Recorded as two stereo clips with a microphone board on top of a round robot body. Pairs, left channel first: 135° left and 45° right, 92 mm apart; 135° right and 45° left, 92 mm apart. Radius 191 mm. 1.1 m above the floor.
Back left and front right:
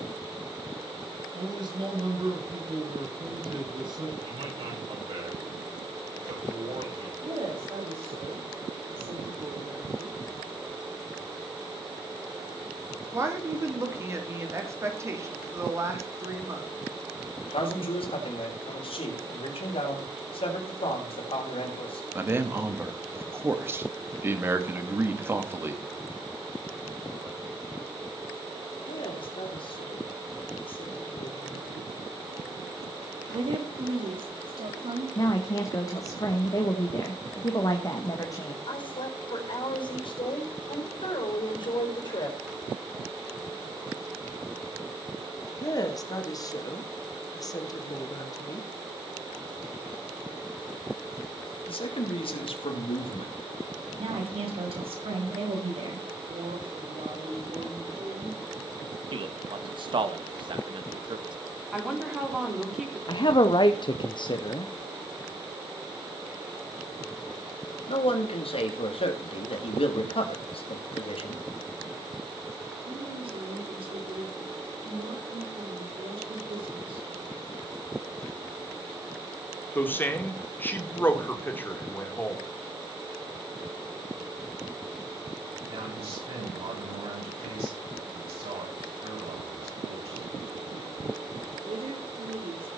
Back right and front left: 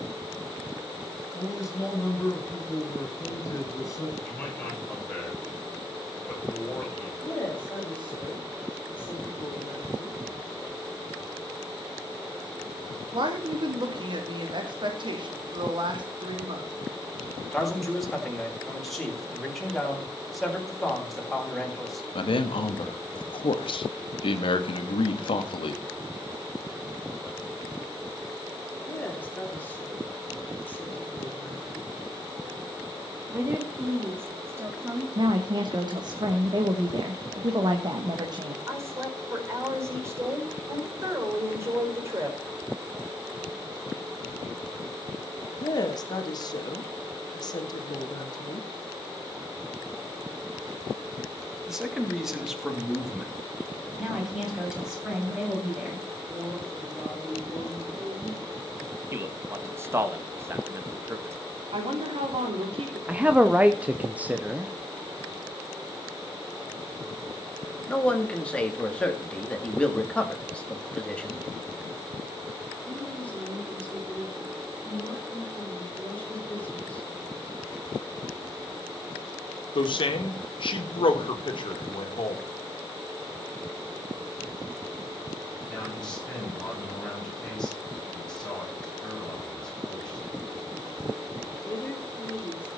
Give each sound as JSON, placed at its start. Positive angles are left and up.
{"t": 1.3, "sound": "a man speaking", "azimuth_deg": -80, "distance_m": 7.5}
{"t": 4.2, "sound": "a man speaking", "azimuth_deg": -60, "distance_m": 6.5}
{"t": 7.2, "sound": "a woman speaking", "azimuth_deg": -65, "distance_m": 4.5}
{"t": 13.1, "sound": "a woman speaking", "azimuth_deg": 15, "distance_m": 3.5}
{"t": 17.5, "sound": "a man speaking", "azimuth_deg": 135, "distance_m": 4.5}
{"t": 22.1, "sound": "a man speaking", "azimuth_deg": -110, "distance_m": 1.8}
{"t": 28.9, "sound": "a woman speaking", "azimuth_deg": 155, "distance_m": 4.0}
{"t": 33.3, "sound": "a woman speaking", "azimuth_deg": -20, "distance_m": 2.5}
{"t": 35.1, "sound": "a woman speaking", "azimuth_deg": 85, "distance_m": 1.4}
{"t": 38.7, "sound": "a woman speaking", "azimuth_deg": 105, "distance_m": 4.5}
{"t": 45.6, "sound": "a woman speaking", "azimuth_deg": -175, "distance_m": 1.9}
{"t": 51.7, "sound": "a man speaking", "azimuth_deg": 130, "distance_m": 3.0}
{"t": 54.0, "sound": "a woman speaking", "azimuth_deg": -40, "distance_m": 7.0}
{"t": 56.1, "sound": "a man speaking", "azimuth_deg": -50, "distance_m": 7.0}
{"t": 59.1, "sound": "a man speaking", "azimuth_deg": -15, "distance_m": 1.7}
{"t": 61.7, "sound": "a woman speaking", "azimuth_deg": 40, "distance_m": 4.0}
{"t": 63.1, "sound": "a man speaking", "azimuth_deg": 115, "distance_m": 0.9}
{"t": 67.9, "sound": "a man speaking", "azimuth_deg": 145, "distance_m": 2.0}
{"t": 72.9, "sound": "a woman speaking", "azimuth_deg": -60, "distance_m": 5.0}
{"t": 79.8, "sound": "a man speaking", "azimuth_deg": -155, "distance_m": 2.5}
{"t": 85.7, "sound": "a man speaking", "azimuth_deg": -55, "distance_m": 8.5}
{"t": 91.6, "sound": "a woman speaking", "azimuth_deg": -65, "distance_m": 3.0}